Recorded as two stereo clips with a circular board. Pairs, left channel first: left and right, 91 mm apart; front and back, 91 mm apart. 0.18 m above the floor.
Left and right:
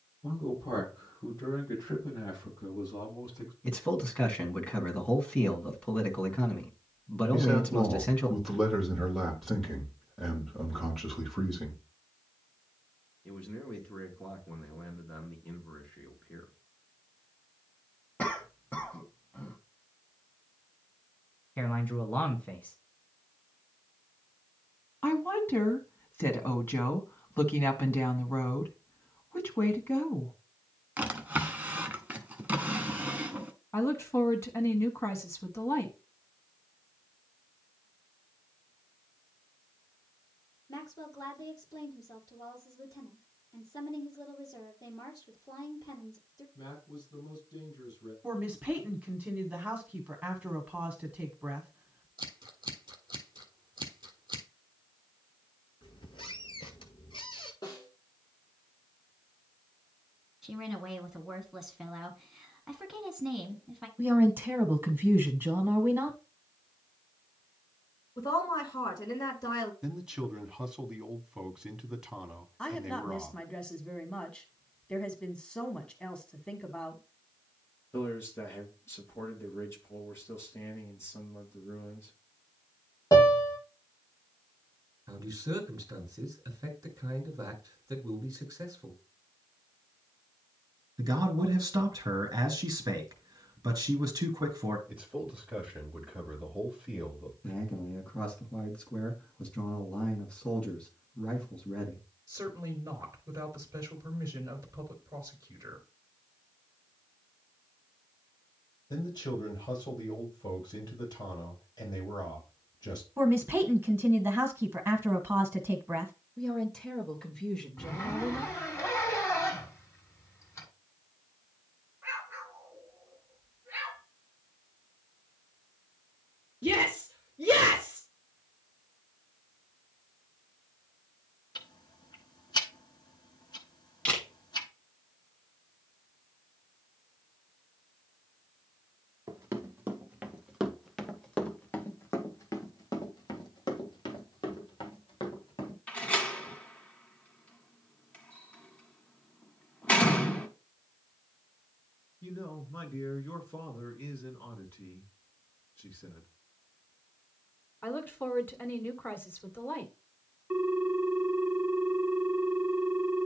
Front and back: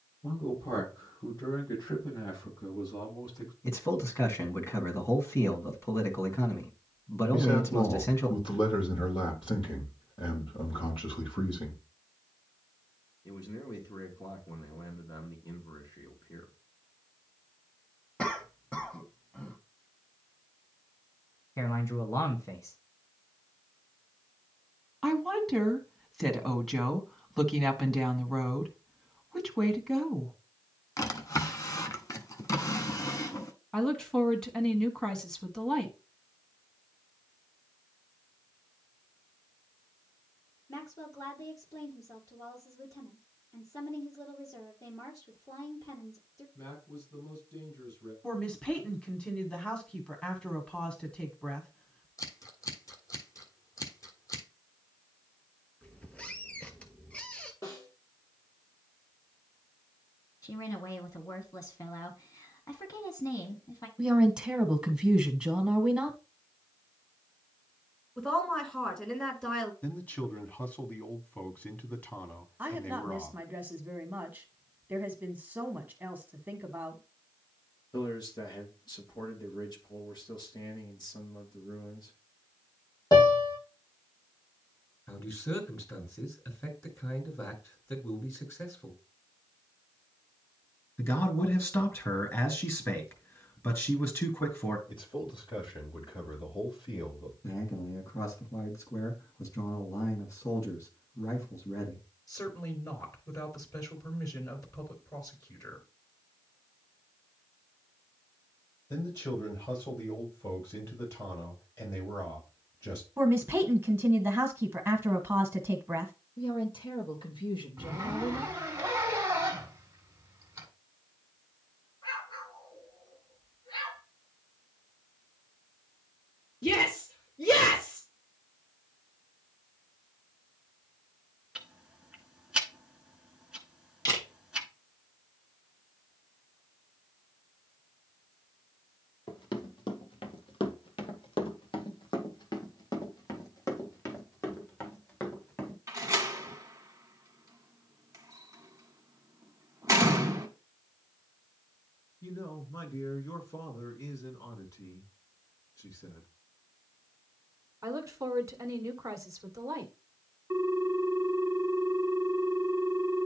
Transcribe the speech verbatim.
Mungo Park, who during a trip in Africa was almost ex- Its full discussion would cover the whole field of political economy, but He only sat its most long, essential. with the letters in her lap, thinking, and unconsciously freezing. It was nearly three o'clock when they landed on the Inverashiel Pier. Caroline drew a long face. I wonder, said Ojo, looking up and down the road, which way to go. I looked forward to any new crisis with delight. Maxwell gladly explained himself to Wallace's lieutenant, and summoning his little reserve, they marched with flying pennons through. Mac was the most dangerous rep. For Miss Peyton, continued the housekeeper after a pause to take breath. She ran away with a worthless fellow. I forget his name. If I... We are in terrible confusion, John, are we not? With all my heart, and in that dial... Then the children hustled the old folks into the tonneau. I have not missed off. my dresses very much. There has been so much else to think about. Pillars that had supported the ridgepole were still standing in some of the ruins. How do circumstances affect the kind of act that will be successful? The god would have stopped her as she spake, but she was too quick for it. Its full discussion would cover the whole field of... Diagonally across the wide square was drawn a line of soldiers, rifles ready. Certainly not without the special permission of the public prosecutor. Then the children hustled the old folks into the tonneau, and they were off. Just... For Miss Peyton, continued the housekeeper after a pause to take breath. We are in terrible confusion, John, are we not? Yes! Yes! You know, my dear, your father is an oddity, she said. I looked forward to any new crisis with delight.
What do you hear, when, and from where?
0.2 s a man speaking: 40° left, 6 m
3.6 s a man speaking: 30° left, 1.6 m
7.3 s a man speaking: 5° left, 4 m
13.2 s a man speaking: 20° left, 2.5 m
18.2 s a cough: 55° left, 1.2 m
21.6 s a man speaking: 30° left, 1.3 m
25.0 s a woman speaking: 90° left, 1.1 m
31.0 s a drawer: 25° right, 0.9 m
33.7 s a woman speaking: 80° left, 1.4 m
40.7 s a woman speaking: 50° left, 4 m
46.5 s a man speaking: 55° left, 5.5 m
48.2 s a woman speaking: 55° right, 1.2 m
52.2 s scissors: 50° right, 1.3 m
55.8 s a squeak: 75° left, 1.1 m
57.6 s a snare drum: 50° left, 4 m
60.4 s a woman speaking: 5° right, 1.5 m
64.0 s a woman speaking: 110° right, 1.2 m
68.2 s a woman speaking: 80° left, 2 m
69.8 s a man speaking: 20° right, 1.0 m
72.6 s a woman speaking: 150° left, 1.1 m
77.9 s a man speaking: 35° left, 3 m
83.1 s a piano: 45° left, 1.9 m
85.1 s a man speaking: 50° right, 2.5 m
91.0 s a man speaking: 55° right, 2 m
94.9 s a man speaking: 15° right, 3 m
97.4 s a man speaking: 25° left, 1.9 m
102.3 s a woman speaking: 35° right, 3 m
108.9 s a man speaking: 55° left, 5 m
113.2 s a woman speaking: 135° right, 1.2 m
116.4 s a woman speaking: 10° left, 2.5 m
117.8 s a zipper: 135° left, 1.5 m
122.0 s an explosion: 25° right, 1.4 m
126.6 s a shout: 20° right, 2.5 m
131.6 s ticking: 100° left, 1.1 m
134.1 s a camera shutter: 25° left, 1.7 m
139.3 s running footsteps: 30° right, 1.7 m; by 145.8 s 70° left, 3 m
145.9 s a door slam: 155° left, 1.0 m
152.2 s a man speaking: 35° left, 2.5 m
157.8 s a woman speaking: 145° left, 1.3 m
160.5 s a ringtone: 145° right, 0.5 m